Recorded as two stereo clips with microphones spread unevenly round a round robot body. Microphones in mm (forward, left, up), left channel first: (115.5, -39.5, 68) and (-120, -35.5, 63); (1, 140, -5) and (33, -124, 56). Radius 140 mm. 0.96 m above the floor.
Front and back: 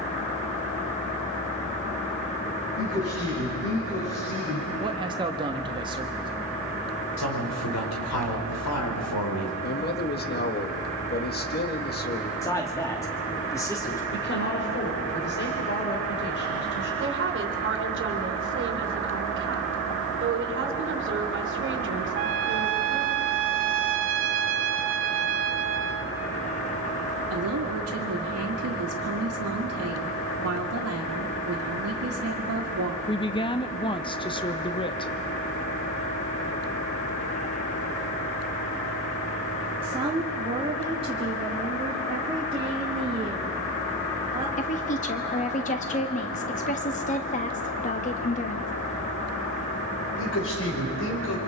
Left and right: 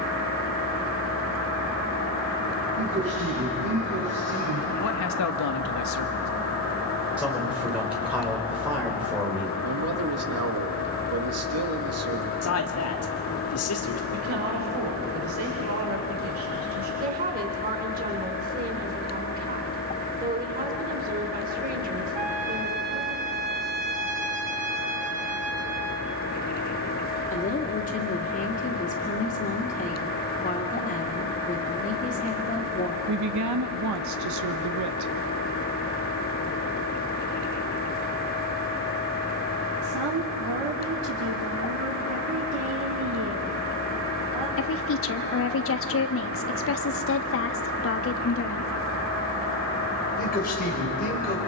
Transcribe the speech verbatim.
What hast thou done unto thy servant? Someone forgot to pile up the fire before me. My mother is now old, but is still in the service. Besides that, the sisters we cannot afford, for the sake of our reputations, to sh- Their habits are in general the same as the common cat, though it has been observed by strangers in A little urchin would hang to his pony's long tail, while the latter would leave his head above water. We began at once to serve the wit. Some worthy to be remembered every day in the year. Every feature or every gesture it makes expresses steadfast, dogged endurance. Think of Stephen, think of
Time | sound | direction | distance
2.8 | a man speaking | 45° right | 6.5 m
4.8 | a man speaking | 110° left | 1.3 m
7.2 | a man speaking | 5° left | 5 m
9.6 | a man speaking | 50° right | 1.8 m
12.4 | a man speaking | 75° left | 2.5 m
14.1 | a woman speaking | 45° right | 4.5 m
17.0 | a woman speaking | 145° right | 3.5 m
22.1 | a trumpet | 145° right | 1.3 m
27.3 | a woman speaking | 155° left | 1.9 m
33.1 | a woman speaking | 70° right | 1.0 m
39.8 | a woman speaking | 115° right | 1.9 m
44.6 | a woman speaking | 60° left | 1.2 m
50.2 | a man speaking | 40° left | 4.5 m